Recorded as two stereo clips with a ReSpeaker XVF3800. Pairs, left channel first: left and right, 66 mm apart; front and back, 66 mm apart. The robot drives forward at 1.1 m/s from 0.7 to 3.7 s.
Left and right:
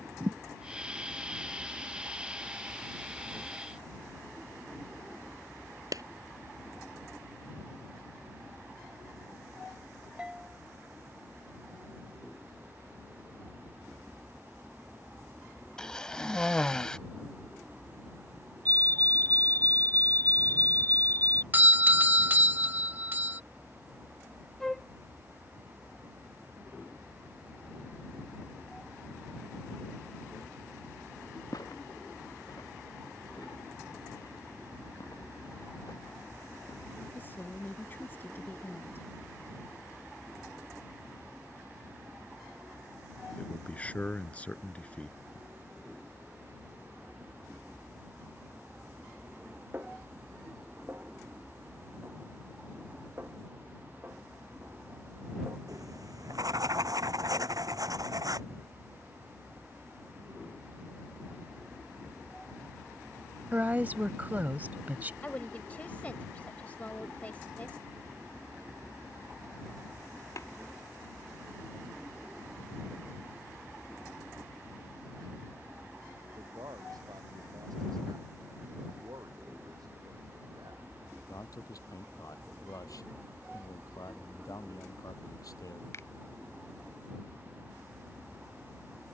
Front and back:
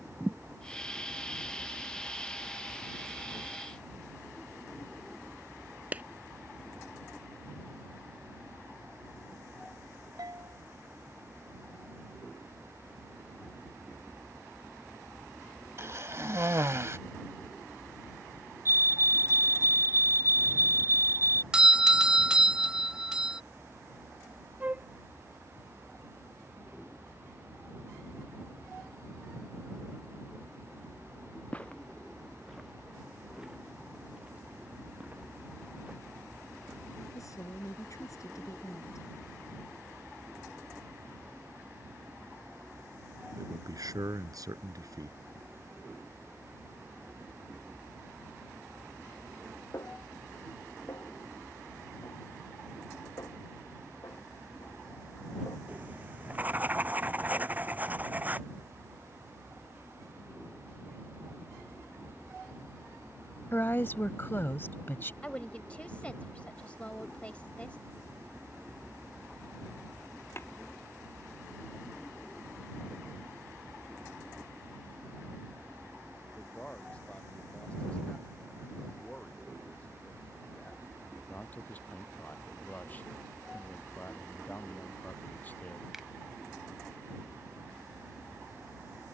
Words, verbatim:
It will be sure and certain defeat. Her eyes were closed, but she... I wouldn't give two cents for such a small old place as this. The guards thought he had lost his temper and worried that he was going to react. John took his paint pot, brush, and went clattering down the uncarpeted stairs.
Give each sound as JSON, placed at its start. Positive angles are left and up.
{"t": 0.2, "sound": "a thud", "azimuth_deg": -115}
{"t": 5.9, "sound": "a clap", "azimuth_deg": -115}
{"t": 10.2, "sound": "a bell", "azimuth_deg": -165}
{"t": 15.8, "sound": "a cough", "azimuth_deg": 165}
{"t": 18.6, "sound": "a fire alarm", "azimuth_deg": 35}
{"t": 21.5, "sound": "a doorbell", "azimuth_deg": -115}
{"t": 24.6, "sound": "a flute", "azimuth_deg": 170}
{"t": 31.5, "sound": "footsteps", "azimuth_deg": 65}
{"t": 37.1, "sound": "a woman speaking", "azimuth_deg": 30}
{"t": 43.4, "sound": "a man speaking", "azimuth_deg": 160}
{"t": 49.7, "sound": "a snare drum", "azimuth_deg": -30}
{"t": 55.7, "sound": "writing", "azimuth_deg": -115}
{"t": 63.5, "sound": "a woman speaking", "azimuth_deg": -40}
{"t": 65.2, "sound": "a woman speaking", "azimuth_deg": 50}
{"t": 70.4, "sound": "tapping", "azimuth_deg": 50}
{"t": 76.3, "sound": "a man speaking", "azimuth_deg": -70}
{"t": 81.3, "sound": "a man speaking", "azimuth_deg": 65}
{"t": 85.9, "sound": "a finger snap", "azimuth_deg": 95}